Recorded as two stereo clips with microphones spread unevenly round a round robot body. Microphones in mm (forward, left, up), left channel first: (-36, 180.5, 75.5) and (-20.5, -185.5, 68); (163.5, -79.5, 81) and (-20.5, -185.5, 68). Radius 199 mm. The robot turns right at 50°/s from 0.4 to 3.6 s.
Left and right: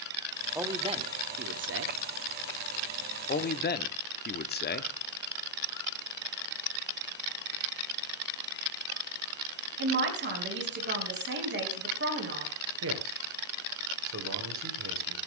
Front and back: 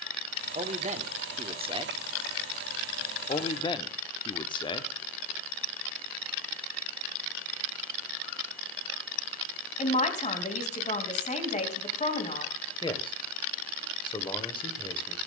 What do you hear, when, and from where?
0.6 s a man speaking: 170° right, 1.3 m; by 2.0 s 95° right, 1.3 m
3.3 s a man speaking: 60° left, 0.9 m; by 4.9 s 75° left, 0.9 m
9.8 s a man speaking: 25° right, 4 m
12.8 s a man speaking: 40° right, 2.5 m